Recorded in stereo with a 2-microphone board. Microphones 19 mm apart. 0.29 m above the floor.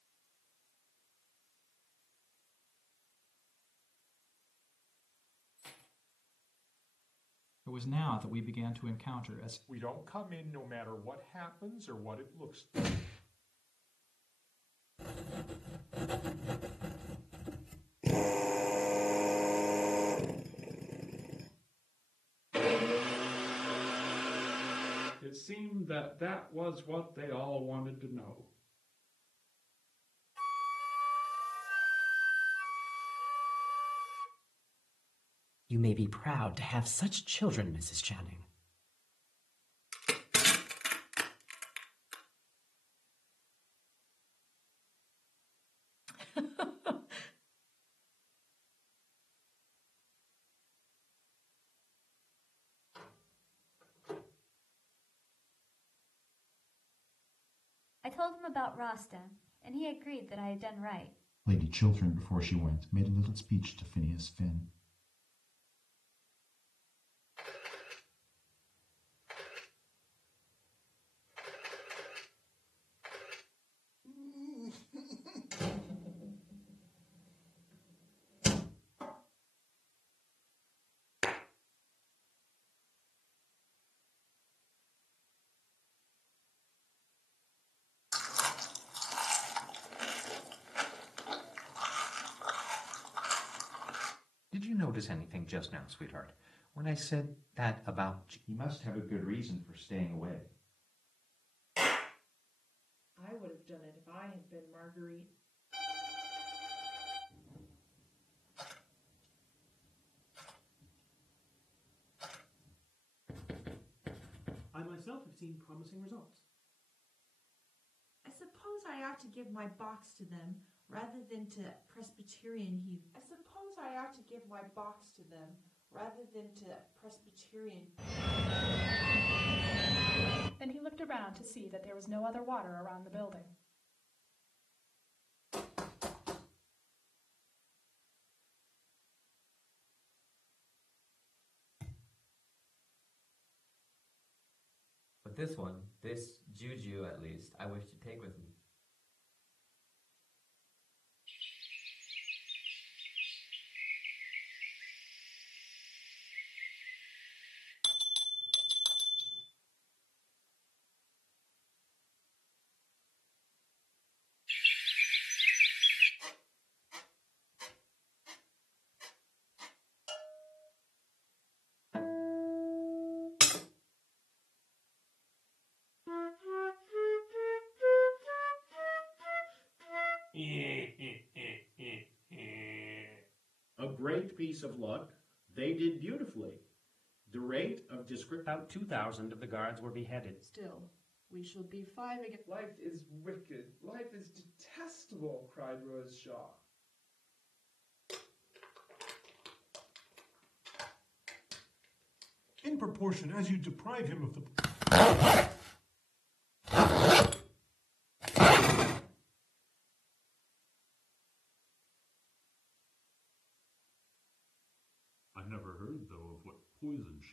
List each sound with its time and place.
5.6 s keys jangling: 50° right (ahead or behind), 1.9 m
7.7 s a man speaking: 50° left (ahead or behind), 1.5 m
9.7 s a man speaking: 50° right (ahead or behind), 2.5 m
12.7 s a whoosh: 60° right (ahead or behind), 1.9 m
15.0 s writing: 30° right (ahead or behind), 1.2 m
18.0 s a drill: 20° right (ahead or behind), 3.5 m
22.5 s a blender: 70° right (ahead or behind), 4 m
25.2 s a man speaking: 70° right (ahead or behind), 4.5 m
30.4 s a flute: 10° left (ahead or behind), 0.6 m
35.7 s a woman speaking: 30° right (ahead or behind), 1.0 m
39.9 s crushing: 20° right (ahead or behind), 2 m
46.1 s a giggle: 40° left (ahead or behind), 0.9 m
53.0 s a microwave: 65° right (ahead or behind), 9 m
58.0 s a woman speaking: 35° left (ahead or behind), 1.3 m
61.5 s a man speaking: 55° left (ahead or behind), 2 m
67.4 s a camera shutter: 55° right (ahead or behind), 9.5 m
74.0 s laughter: 50° right (ahead or behind), 9 m
75.5 s a door slam: 50° right (ahead or behind), 4 m
79.0 s a cupboard door: 45° right (ahead or behind), 3 m
81.2 s a clap: 30° right (ahead or behind), 3.5 m
88.1 s chewing: centre (ahead or behind), 1.8 m
94.5 s a man speaking: 20° right (ahead or behind), 1.8 m
98.5 s a man speaking: 30° right (ahead or behind), 2.5 m
101.8 s a clap: 25° right (ahead or behind), 5.5 m
103.2 s a woman speaking: 65° right (ahead or behind), 4.5 m
105.7 s a violin: 45° right (ahead or behind), 5.5 m
107.3 s a camera shutter: 55° right (ahead or behind), 9.5 m
113.3 s writing: 70° right (ahead or behind), 4.5 m
114.7 s a man speaking: 25° right (ahead or behind), 3 m
118.2 s a woman speaking: 55° right (ahead or behind), 4 m
123.1 s a woman speaking: 55° right (ahead or behind), 9.5 m
128.0 s a phone ringing: 5° left (ahead or behind), 0.6 m
130.6 s a woman speaking: 30° left (ahead or behind), 1.9 m
135.5 s running footsteps: 85° right, 2 m
141.8 s a thud: 70° right (ahead or behind), 5.5 m
145.2 s a man speaking: 10° right (ahead or behind), 3 m
151.3 s a bird: 60° right (ahead or behind), 3.5 m
157.8 s a bell: 45° right (ahead or behind), 2.5 m
164.5 s a bird: 15° right (ahead or behind), 1.1 m
166.2 s a squeak: 60° right (ahead or behind), 1.2 m
170.1 s a bell: 65° right (ahead or behind), 4 m
171.9 s a guitar: 15° right (ahead or behind), 2.5 m
173.4 s breaking glass: 50° right (ahead or behind), 2.5 m
176.1 s a flute: 25° right (ahead or behind), 0.7 m
180.3 s laughter: 70° right (ahead or behind), 7 m
183.8 s a man speaking: 70° right (ahead or behind), 4.5 m
188.5 s a man speaking: 40° right (ahead or behind), 1.9 m
190.4 s a woman speaking: 40° right (ahead or behind), 2.5 m
192.5 s a woman speaking: 40° right (ahead or behind), 6 m
198.1 s crumpling: 45° right (ahead or behind), 4 m
202.6 s a man speaking: 30° right (ahead or behind), 2.5 m
204.6 s a zipper: centre (ahead or behind), 0.7 m
208.4 s an explosion: 65° left (ahead or behind), 0.8 m
215.3 s a man speaking: 30° right (ahead or behind), 3 m